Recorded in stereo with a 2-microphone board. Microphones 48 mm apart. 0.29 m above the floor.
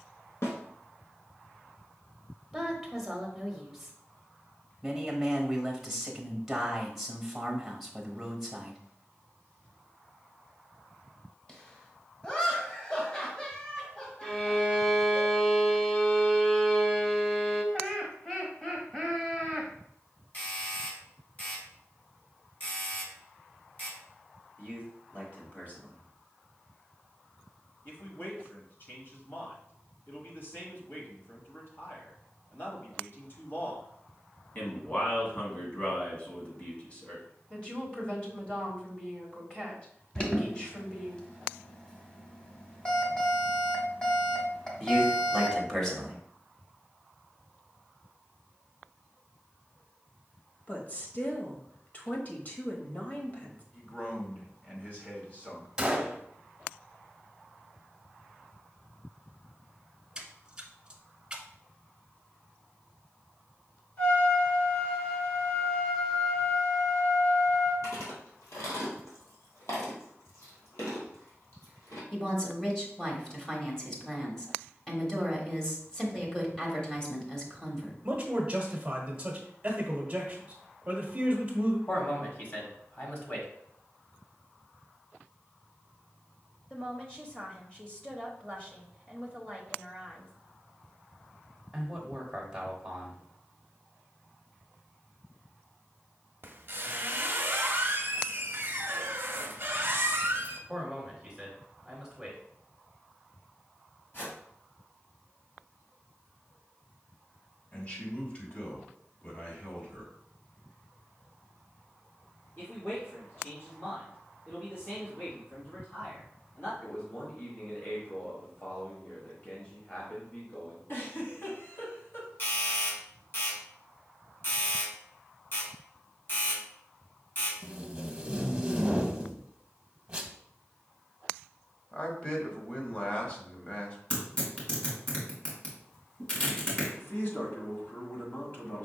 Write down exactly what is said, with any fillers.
But 'twas all of no use. Many a man we left to sicken and die at some farmhouse by the roadside. You liked him personally. If we wait for him to change his mind, it'll be the same as waiting for him to retire, and that'll be waiting too long. And wild hunger drives o'er the beauty, sir. That you will prevent Madame from being a coquette, and Guiche from being... The youth liked him personally. But still, twenty-two and ninepence. He groaned, and his head sunk. He wants a rich wife to finance his plans, and Medora is simply a good advertisement as a convert. Much more justified than such ethical objections, or the fears which move... For a moment, he said, I must wait. The moment she saw him, she stood up blushing, and with a light in her eyes. And what work art thou upon? For a moment, he said, I must wait. And she moved to go, but I held her. If we wait for him to change his mind, it'll be the same as waiting for him to retire. And that it was one evening in April of the following year that Genji happened to be going. I bid of a windlass and the max. The fees Doctor Wolfer would amount to about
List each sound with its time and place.
0.4 s a snare drum: 70° left (ahead or behind), 1.1 m
2.5 s a woman speaking: 5° right (ahead or behind), 0.9 m
4.8 s a man speaking: 5° right (ahead or behind), 1.0 m
11.5 s laughter: 15° left (ahead or behind), 1.3 m
14.2 s a violin: 15° left (ahead or behind), 1.0 m
17.7 s laughter: 10° left (ahead or behind), 1.7 m
20.3 s a doorbell: 40° left (ahead or behind), 2 m
24.6 s a man speaking: 40° left (ahead or behind), 1.7 m
27.9 s a man speaking: 45° left (ahead or behind), 1.4 m
34.5 s a man speaking: 35° left (ahead or behind), 2.0 m
37.5 s a woman speaking: 25° left (ahead or behind), 1.4 m
40.1 s an alarm: 20° left (ahead or behind), 1.0 m
44.8 s a man speaking: 10° left (ahead or behind), 1.1 m
50.7 s a woman speaking: 35° left (ahead or behind), 1.0 m
53.7 s a man speaking: 30° left (ahead or behind), 1.5 m
55.8 s a gunshot: 15° right (ahead or behind), 1.0 m
60.1 s a splash: 20° right (ahead or behind), 0.7 m
64.0 s a trumpet: 55° left (ahead or behind), 2.5 m
67.8 s chewing: 70° left (ahead or behind), 2 m
72.1 s a woman speaking: 15° left (ahead or behind), 1.1 m
78.0 s a man speaking: 25° right (ahead or behind), 1.0 m
81.9 s a man speaking: 40° left (ahead or behind), 1.4 m
86.7 s a woman speaking: 20° left (ahead or behind), 1.0 m
91.7 s a man speaking: 5° right (ahead or behind), 1.0 m
96.4 s a squeak: 50° right (ahead or behind), 0.6 m
100.7 s a man speaking: 10° right (ahead or behind), 1.6 m
104.1 s a whoosh: 50° left (ahead or behind), 1.5 m
107.7 s a man speaking: 40° left (ahead or behind), 2.5 m
112.6 s a man speaking: 50° left (ahead or behind), 1.7 m
116.8 s a man speaking: 30° left (ahead or behind), 1.2 m
120.9 s a giggle: 55° left (ahead or behind), 1.4 m
122.4 s a doorbell: 50° left (ahead or behind), 2.5 m
127.6 s tape being pulled: 20° right (ahead or behind), 0.6 m
131.9 s a man speaking: 25° left (ahead or behind), 1.1 m
134.1 s tearing paper: 30° left (ahead or behind), 2 m
136.9 s a man speaking: 45° left (ahead or behind), 1.4 m